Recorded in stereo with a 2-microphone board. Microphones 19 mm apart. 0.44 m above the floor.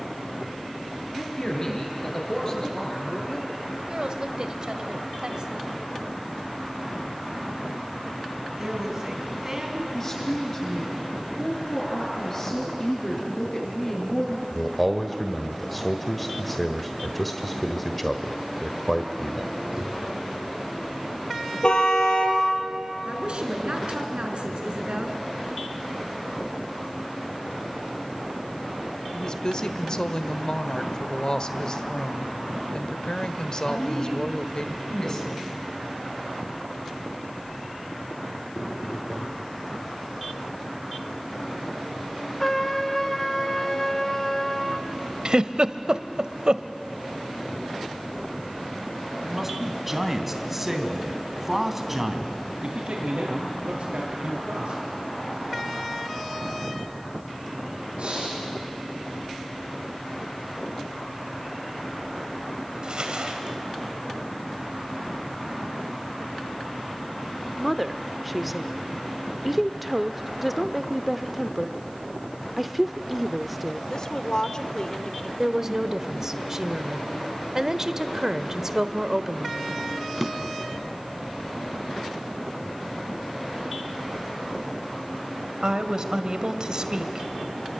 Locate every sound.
1.1 s a man speaking: 40° left (ahead or behind), 7 m; by 3.6 s 45° left (ahead or behind), 8.5 m
3.8 s a woman speaking: 45° right (ahead or behind), 2 m
8.6 s a woman speaking: 30° right (ahead or behind), 4.5 m
9.9 s a woman speaking: 30° left (ahead or behind), 8 m
14.5 s a man speaking: 10° left (ahead or behind), 1.3 m
19.7 s a thud: 45° right (ahead or behind), 8.5 m
21.6 s a car horn: 55° left (ahead or behind), 5.5 m
23.1 s a woman speaking: 65° right (ahead or behind), 4 m
29.1 s a woman speaking: 45° left (ahead or behind), 1.3 m
33.7 s a woman speaking: 30° left (ahead or behind), 4.5 m
38.5 s knocking: 30° left (ahead or behind), 9 m
42.4 s a trumpet: 20° left (ahead or behind), 1.6 m
45.2 s a giggle: 55° right (ahead or behind), 0.7 m
49.2 s a man speaking: 15° right (ahead or behind), 3 m
52.6 s a man speaking: 80° right, 5.5 m
58.0 s breathing: 75° right (ahead or behind), 9.5 m
62.8 s crumpling: 55° right (ahead or behind), 2.5 m
67.6 s a woman speaking: 5° right (ahead or behind), 0.8 m
73.9 s a woman speaking: 40° left (ahead or behind), 1.1 m
75.4 s a woman speaking: 30° right (ahead or behind), 1.2 m
80.2 s a drawer: 5° right (ahead or behind), 1.8 m
85.6 s a woman speaking: 45° right (ahead or behind), 1.9 m